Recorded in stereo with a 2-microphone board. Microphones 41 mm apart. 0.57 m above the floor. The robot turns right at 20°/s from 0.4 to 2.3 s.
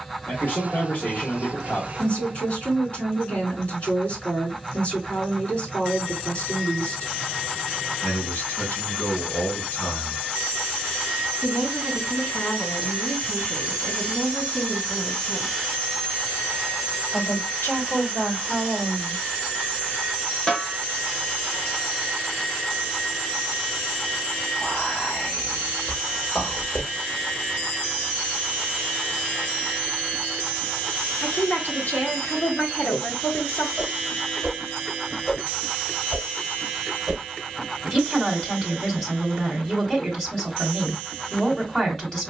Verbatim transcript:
After some conversation on different topics, and Sir Tristram returned again unto Joyous Gard, and Sir Palomides followed the questing beast. And it was touch and go all the time. The driver had become a traveler in many countries and had never seen his brother killed. But the jackals are howling. Why? Oh. I came back to the chair and huddled my head over it, hoping something. If you cannot attend to your business and rule better, you will get your dismissal from me. You won't require to dismiss.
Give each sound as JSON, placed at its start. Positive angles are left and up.
{"t": 0.3, "sound": "a man speaking", "side_deg": 55, "distance_m": 1.6}
{"t": 2.0, "sound": "a woman speaking", "side_deg": 40, "distance_m": 2.0}
{"t": 8.0, "sound": "a man speaking", "side_deg": 60, "distance_m": 3.5}
{"t": 11.4, "sound": "a woman speaking", "side_deg": 75, "distance_m": 3.0}
{"t": 17.1, "sound": "a woman speaking", "side_deg": 65, "distance_m": 2.0}
{"t": 20.5, "sound": "a snare drum", "side_deg": 20, "distance_m": 0.9}
{"t": 24.6, "sound": "whispering", "side_deg": 45, "distance_m": 1.6}
{"t": 31.2, "sound": "a woman speaking", "side_deg": 50, "distance_m": 1.2}
{"t": 33.8, "sound": "a whoosh", "side_deg": -10, "distance_m": 1.1}
{"t": 37.9, "sound": "a woman speaking", "side_deg": 15, "distance_m": 1.3}